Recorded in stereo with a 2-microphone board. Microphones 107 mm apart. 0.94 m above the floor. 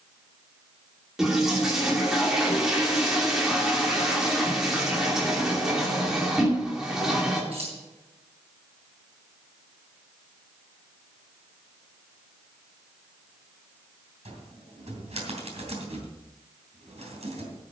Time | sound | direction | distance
1.2 | a toilet flushing | 5° right (ahead or behind) | 2.5 m
7.5 | keys jangling | 65° right (ahead or behind) | 7.5 m
14.2 | a cupboard door | 80° right | 3 m